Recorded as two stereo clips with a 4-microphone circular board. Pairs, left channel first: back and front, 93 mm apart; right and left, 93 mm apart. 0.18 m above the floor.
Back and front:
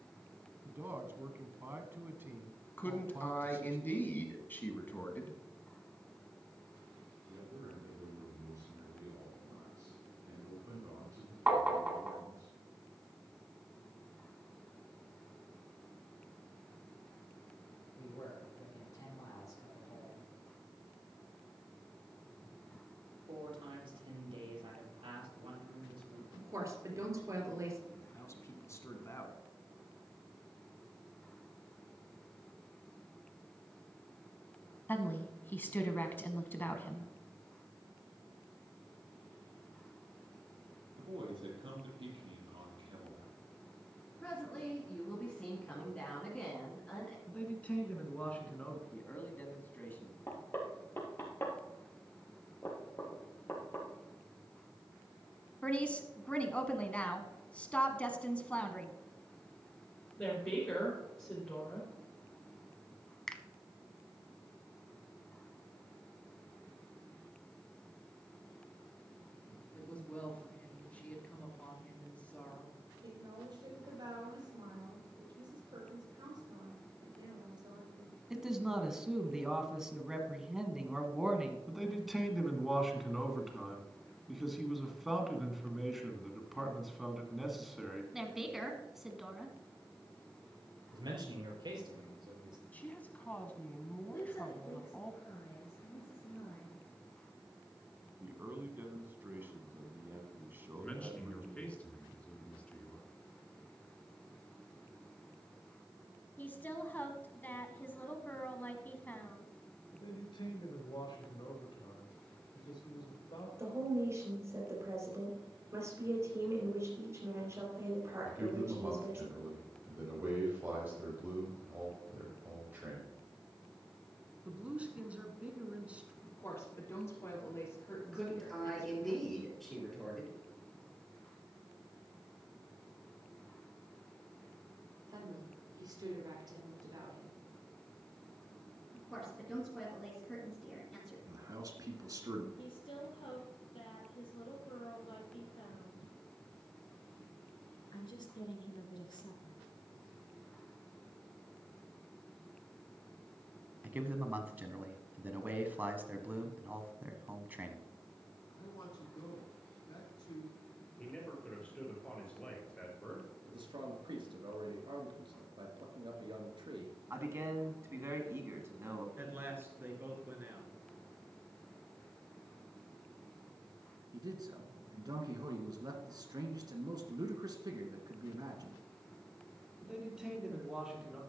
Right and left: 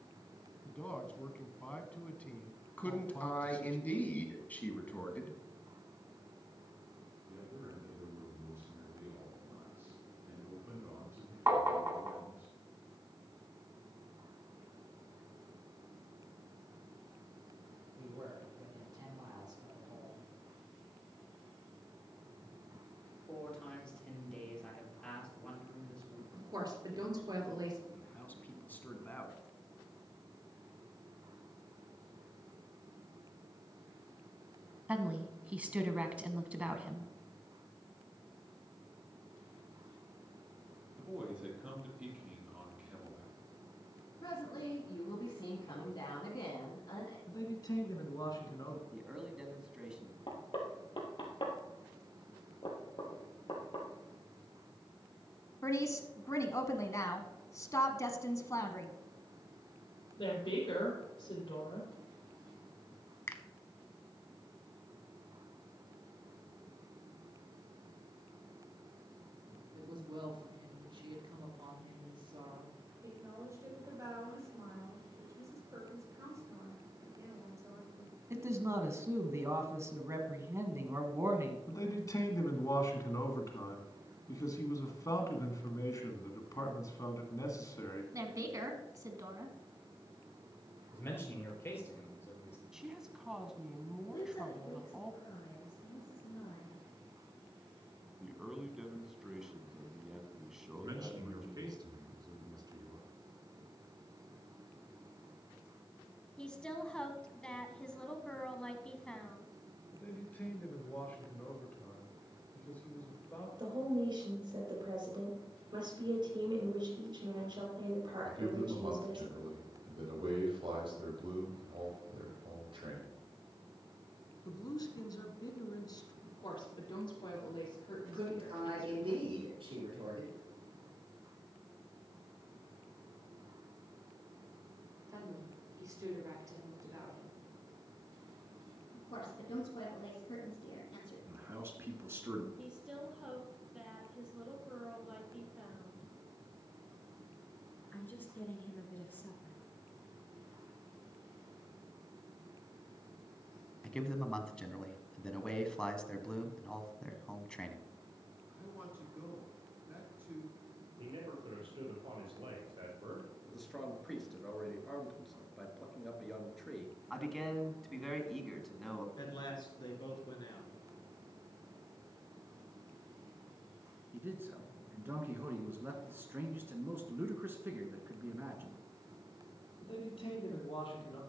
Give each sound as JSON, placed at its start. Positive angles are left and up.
{"t": 0.7, "sound": "a man speaking", "azimuth_deg": -30, "distance_m": 1.1}
{"t": 2.8, "sound": "a man speaking", "azimuth_deg": -140, "distance_m": 1.5}
{"t": 7.3, "sound": "a man speaking", "azimuth_deg": 35, "distance_m": 2.5}
{"t": 11.5, "sound": "tapping", "azimuth_deg": 60, "distance_m": 1.8}
{"t": 18.0, "sound": "a man speaking", "azimuth_deg": 130, "distance_m": 5.0}
{"t": 23.3, "sound": "a man speaking", "azimuth_deg": -10, "distance_m": 4.0}
{"t": 26.3, "sound": "a woman speaking", "azimuth_deg": 50, "distance_m": 3.5}
{"t": 27.9, "sound": "a man speaking", "azimuth_deg": -150, "distance_m": 1.3}
{"t": 34.9, "sound": "a woman speaking", "azimuth_deg": 145, "distance_m": 1.3}
{"t": 41.0, "sound": "a man speaking", "azimuth_deg": 10, "distance_m": 4.0}
{"t": 44.2, "sound": "a woman speaking", "azimuth_deg": -105, "distance_m": 2.5}
{"t": 47.3, "sound": "a man speaking", "azimuth_deg": -115, "distance_m": 1.8}
{"t": 48.9, "sound": "a man speaking", "azimuth_deg": 155, "distance_m": 1.6}
{"t": 50.3, "sound": "knocking", "azimuth_deg": -120, "distance_m": 3.0}
{"t": 55.6, "sound": "a woman speaking", "azimuth_deg": -115, "distance_m": 1.2}
{"t": 60.2, "sound": "a woman speaking", "azimuth_deg": -110, "distance_m": 4.0}
{"t": 63.3, "sound": "a finger snap", "azimuth_deg": -105, "distance_m": 0.8}
{"t": 69.7, "sound": "a woman speaking", "azimuth_deg": 105, "distance_m": 3.0}
{"t": 73.0, "sound": "a woman speaking", "azimuth_deg": 35, "distance_m": 5.5}
{"t": 78.3, "sound": "a man speaking", "azimuth_deg": 80, "distance_m": 1.4}
{"t": 81.7, "sound": "a man speaking", "azimuth_deg": -90, "distance_m": 1.8}
{"t": 88.1, "sound": "a woman speaking", "azimuth_deg": 85, "distance_m": 1.7}
{"t": 90.9, "sound": "a man speaking", "azimuth_deg": -25, "distance_m": 4.0}
{"t": 92.7, "sound": "a woman speaking", "azimuth_deg": 160, "distance_m": 1.2}
{"t": 94.1, "sound": "a woman speaking", "azimuth_deg": -125, "distance_m": 2.0}
{"t": 98.2, "sound": "a man speaking", "azimuth_deg": 15, "distance_m": 1.3}
{"t": 100.7, "sound": "a man speaking", "azimuth_deg": 110, "distance_m": 2.5}
{"t": 106.4, "sound": "a woman speaking", "azimuth_deg": -155, "distance_m": 1.2}
{"t": 109.9, "sound": "a man speaking", "azimuth_deg": -160, "distance_m": 3.5}
{"t": 113.6, "sound": "a woman speaking", "azimuth_deg": 55, "distance_m": 4.5}
{"t": 118.2, "sound": "a man speaking", "azimuth_deg": 70, "distance_m": 6.0}
{"t": 124.5, "sound": "a woman speaking", "azimuth_deg": -70, "distance_m": 1.4}
{"t": 126.2, "sound": "a woman speaking", "azimuth_deg": -120, "distance_m": 4.5}
{"t": 128.1, "sound": "a man speaking", "azimuth_deg": 90, "distance_m": 4.0}
{"t": 135.1, "sound": "a woman speaking", "azimuth_deg": 40, "distance_m": 4.0}
{"t": 138.9, "sound": "a woman speaking", "azimuth_deg": -100, "distance_m": 2.5}
{"t": 141.3, "sound": "a man speaking", "azimuth_deg": 35, "distance_m": 2.0}
{"t": 142.6, "sound": "a woman speaking", "azimuth_deg": 170, "distance_m": 3.5}
{"t": 147.9, "sound": "a woman speaking", "azimuth_deg": -160, "distance_m": 1.9}
{"t": 153.8, "sound": "a man speaking", "azimuth_deg": -25, "distance_m": 1.0}
{"t": 158.5, "sound": "a man speaking", "azimuth_deg": 155, "distance_m": 3.0}
{"t": 161.0, "sound": "a man speaking", "azimuth_deg": 105, "distance_m": 4.5}
{"t": 163.5, "sound": "a man speaking", "azimuth_deg": 0, "distance_m": 2.5}
{"t": 167.1, "sound": "a man speaking", "azimuth_deg": -5, "distance_m": 1.7}
{"t": 169.2, "sound": "a man speaking", "azimuth_deg": -60, "distance_m": 2.0}
{"t": 174.1, "sound": "a man speaking", "azimuth_deg": 30, "distance_m": 1.9}
{"t": 179.8, "sound": "a man speaking", "azimuth_deg": -80, "distance_m": 4.0}